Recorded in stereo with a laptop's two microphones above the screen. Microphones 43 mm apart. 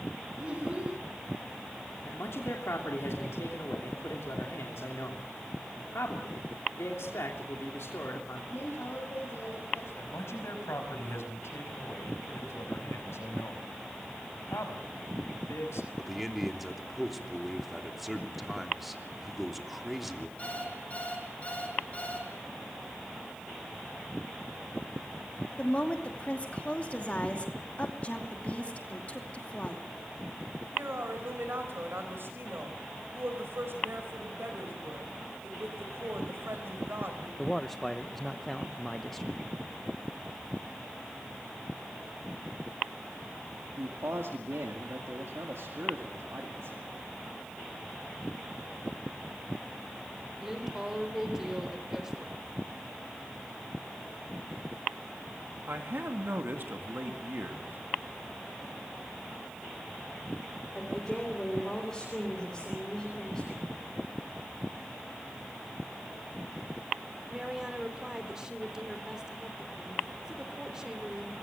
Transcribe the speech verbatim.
And much of their property has been taken away and put into other hands, I know. Probably, they expect it will be restored upon much of their property has been taken away and put into other hands, I know. Probably, they expect the Indians at the post believe that at certain times he goes crazy. The moment the prince closed his eyes, up jumped the beast and took to flight. Here are Illuminato and Agostino, who are the first barefooted beggars were, and with the cord the friendly god. The water spider is not found in my district. He paused again, but there was not a stir of the audience. Intolerable deal at Esther. I have noticed of late years. At the gateway of all the streams of Saint Musical Street. Mariana replied that she would do her best to help the prince to the court chamber room.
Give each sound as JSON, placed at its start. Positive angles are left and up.
{"t": 0.4, "sound": "a child speaking", "side_deg": -25, "distance_m": 5.0}
{"t": 2.0, "sound": "a man speaking", "side_deg": 75, "distance_m": 3.0}
{"t": 8.5, "sound": "a woman speaking", "side_deg": 85, "distance_m": 5.5}
{"t": 10.0, "sound": "a man speaking", "side_deg": 90, "distance_m": 5.0}
{"t": 16.0, "sound": "a man speaking", "side_deg": -5, "distance_m": 3.0}
{"t": 20.4, "sound": "an alarm clock", "side_deg": 35, "distance_m": 6.0}
{"t": 25.6, "sound": "a woman speaking", "side_deg": 30, "distance_m": 2.5}
{"t": 30.7, "sound": "a woman speaking", "side_deg": -55, "distance_m": 4.5}
{"t": 37.4, "sound": "a man speaking", "side_deg": 5, "distance_m": 0.5}
{"t": 43.8, "sound": "a man speaking", "side_deg": -70, "distance_m": 2.0}
{"t": 50.4, "sound": "a woman speaking", "side_deg": -10, "distance_m": 3.0}
{"t": 55.7, "sound": "a man speaking", "side_deg": -55, "distance_m": 1.9}
{"t": 60.8, "sound": "a woman speaking", "side_deg": 15, "distance_m": 3.5}
{"t": 67.3, "sound": "a woman speaking", "side_deg": -15, "distance_m": 3.0}